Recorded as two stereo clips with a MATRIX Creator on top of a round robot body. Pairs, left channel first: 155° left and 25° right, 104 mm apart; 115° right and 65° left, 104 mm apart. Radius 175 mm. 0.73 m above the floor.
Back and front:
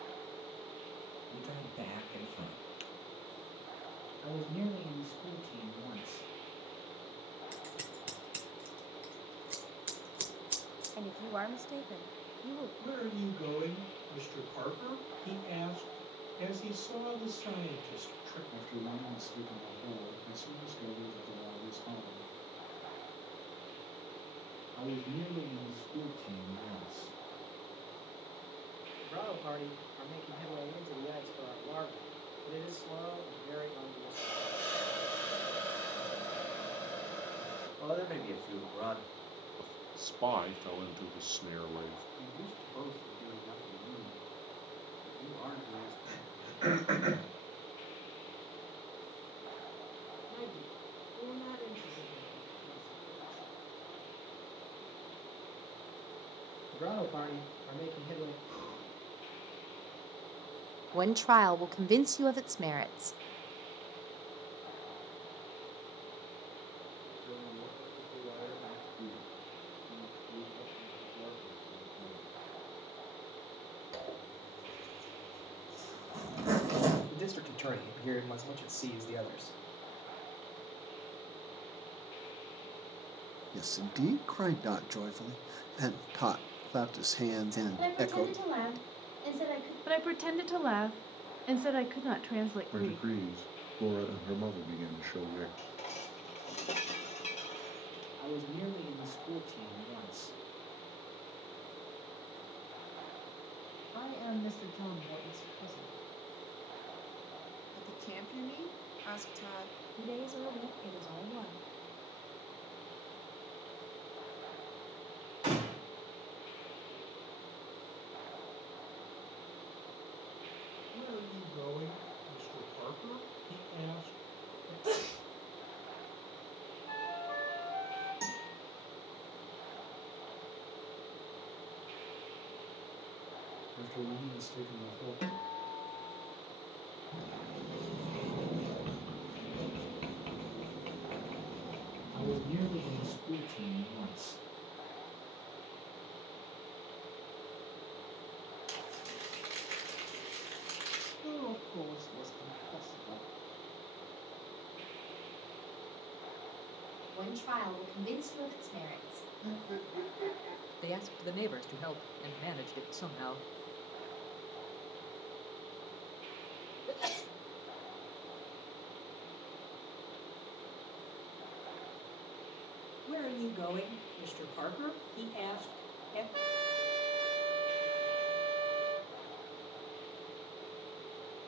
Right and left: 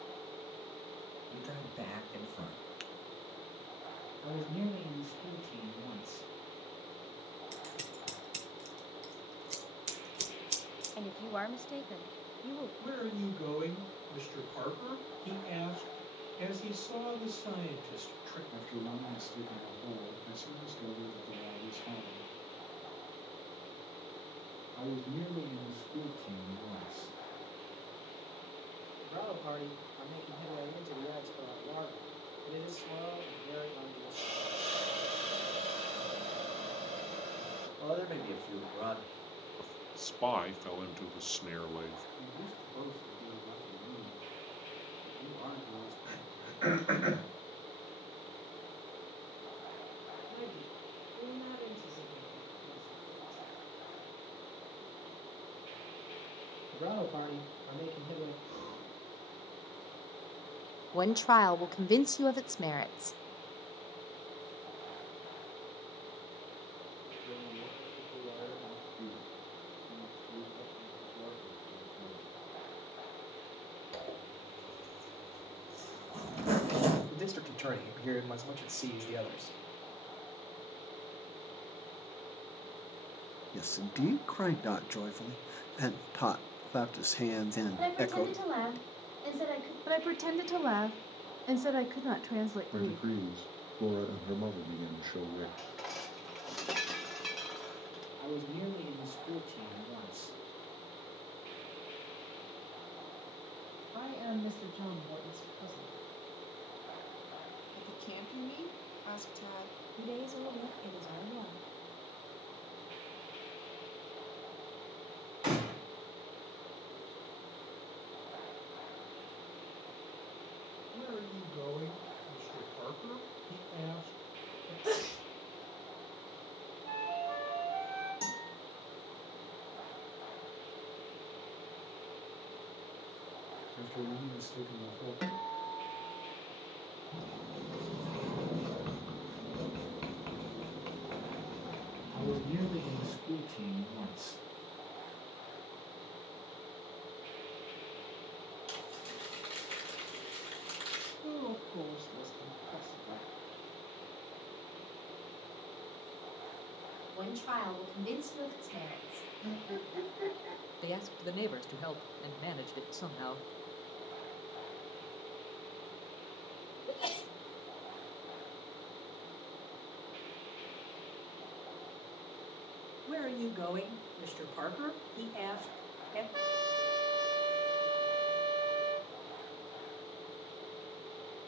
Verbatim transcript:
with our back and front. I was nearly on the school team once. And if you are mistaken, you will... Where are you going, Mister Parker? He asked, as he saw the scientist trick after running asleep in a hole as he discovered that the wall was hollow. I was nearly in the school team once. Bravo, party. I'm making headway into the ice for our larva, but it is slow and very unrealistic. Well, there may be a few abroad. Spy fell into the snare laid. You used to boast that you were lucky me. You aren't yours. Maybe. We're not interested. Bravo, party. I'm making headway. One trial will convince you of its merits. The district attorney appeared much much at sea as the others. Yes, indeed, cried Dot joyfully, and Tot clapped his hands and but I echoed. To laugh and said I could. But I pretended to laugh and said I could not translate Greek. By degrees, Flora and her mother began to show Rick. I was nearly in the school team once. I am Mister John Morton's cousin. At the camp, you mean? Asked Tad. The day is over, it is all one. Where are you going, Mister Parker? He asked. After running asleep in the hole. I was nearly in the school team once. School, of course, was impossible. One trial will convince you of its merits. They asked the neighbors to help and managed it somehow. Where are you going, Mister Parker? He asked.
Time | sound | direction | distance
1.3 | a man speaking | 5° left | 2.5 m
2.8 | tapping | 160° left | 0.9 m
4.2 | a man speaking | 55° left | 5 m
7.5 | scissors | 50° left | 0.9 m
11.0 | a woman speaking | 45° right | 0.7 m
12.8 | a man speaking | 30° left | 6.5 m
18.5 | a man speaking | 30° left | 6 m
24.8 | a man speaking | 25° left | 2 m
29.0 | a man speaking | 50° left | 2.5 m
34.1 | a hiss | 85° left | 3.5 m
37.8 | a man speaking | 70° left | 3 m
39.6 | a man speaking | 30° right | 1.0 m
42.2 | a man speaking | 75° left | 3 m
46.0 | throat clearing | 25° left | 2.5 m
50.3 | a woman speaking | 75° left | 2.5 m
56.7 | a man speaking | 105° left | 2.5 m
58.4 | breathing | 55° left | 4 m
60.9 | a woman speaking | 70° right | 0.5 m
67.2 | a man speaking | 40° left | 5 m
73.9 | a zipper | 40° left | 2.5 m
77.1 | a man speaking | 130° left | 2.5 m
83.5 | a man speaking | 60° right | 0.8 m
87.8 | a woman speaking | 10° left | 5 m
89.9 | a woman speaking | 45° left | 1.1 m
92.7 | a man speaking | 40° left | 1.3 m
95.6 | dishes clattering | 155° left | 1.2 m
98.2 | a man speaking | 40° left | 2.5 m
103.9 | a woman speaking | 110° left | 2.5 m
107.7 | a woman speaking | 135° right | 1.6 m
110.0 | a woman speaking | 60° left | 1.6 m
115.4 | a gunshot | 25° left | 6 m
120.9 | a man speaking | straight ahead | 5 m
124.8 | a sneeze | 15° left | 4 m
126.8 | a flute | 35° left | 5.5 m
128.2 | a guitar | 40° left | 3 m
133.7 | a man speaking | 40° left | 4 m
135.2 | a guitar | 160° left | 1.5 m
137.1 | a sliding door | 10° left | 3 m
142.1 | a man speaking | 10° left | 5.5 m
148.7 | crumpling | 35° left | 5.5 m
151.2 | a woman speaking | 105° left | 2.5 m
157.1 | a woman speaking | 30° left | 5.5 m
159.4 | laughter | 10° left | 5 m
160.8 | a man speaking | 155° right | 0.9 m
166.9 | a sneeze | 145° right | 1.5 m
173.1 | a man speaking | 135° left | 2.5 m
176.3 | a trumpet | 15° left | 1.0 m